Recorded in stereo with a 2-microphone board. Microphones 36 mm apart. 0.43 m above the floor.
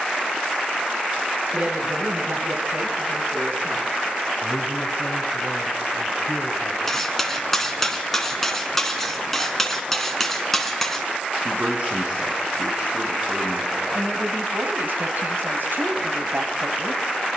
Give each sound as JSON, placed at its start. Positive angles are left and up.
{"t": 1.5, "sound": "a man speaking", "side_deg": -50, "distance_m": 5.5}
{"t": 4.4, "sound": "a man speaking", "side_deg": 35, "distance_m": 2.5}
{"t": 6.9, "sound": "cutlery clinking", "side_deg": 5, "distance_m": 3.0}
{"t": 11.4, "sound": "a man speaking", "side_deg": -35, "distance_m": 5.0}
{"t": 13.9, "sound": "a woman speaking", "side_deg": -60, "distance_m": 2.5}